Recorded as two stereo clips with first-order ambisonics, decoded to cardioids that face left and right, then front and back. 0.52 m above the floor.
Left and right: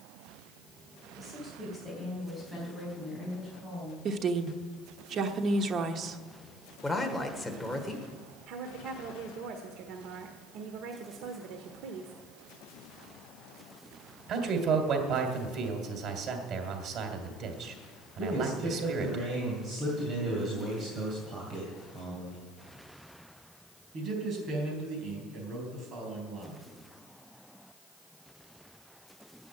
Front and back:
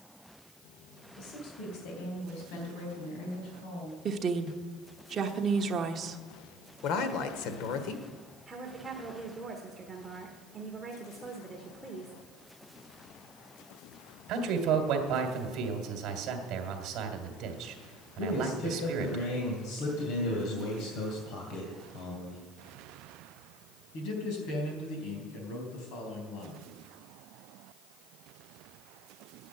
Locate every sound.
1.2 s a woman speaking: 15° right, 3 m; by 4.0 s 5° right, 5.5 m
4.0 s a woman speaking: 130° right, 1.0 m
6.8 s a man speaking: 5° left, 1.4 m
8.5 s a woman speaking: 105° right, 1.1 m
14.3 s a man speaking: 135° right, 2 m
18.2 s a man speaking: 30° right, 2.5 m
23.9 s a man speaking: 35° right, 4 m